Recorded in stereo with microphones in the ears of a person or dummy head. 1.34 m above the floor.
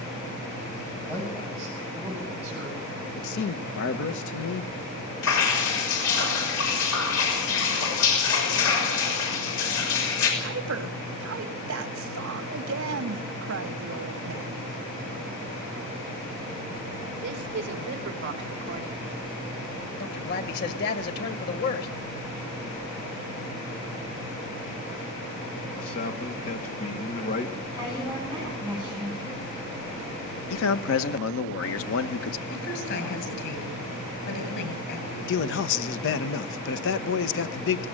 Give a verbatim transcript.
Otherwise, all of the answer, it seemed barbarous to me. Piper, write that song again, cried the old man. This is a Blipperbox recording. Doctor Gladby says Dad has a turn for the worst. He found present among the warriors one who could... First I hesitated, but at length... Dylan Huss is bad enough, but if that boy has got the big...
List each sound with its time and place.
1.1 s a man speaking: 20° left (ahead or behind), 8 m
3.1 s a man speaking: 75° left (ahead or behind), 1.1 m
5.2 s dripping: 85° left, 7 m
10.4 s a woman speaking: 70° right (ahead or behind), 2 m
17.2 s a man speaking: 55° right (ahead or behind), 2.5 m
20.0 s a man speaking: 55° left (ahead or behind), 2 m
25.8 s a man speaking: 45° left (ahead or behind), 2 m
27.7 s a woman speaking: 25° left (ahead or behind), 9.5 m
30.5 s a man speaking: 80° left, 1.0 m
32.5 s a woman speaking: 60° left (ahead or behind), 8.5 m
35.3 s a man speaking: 70° left (ahead or behind), 0.9 m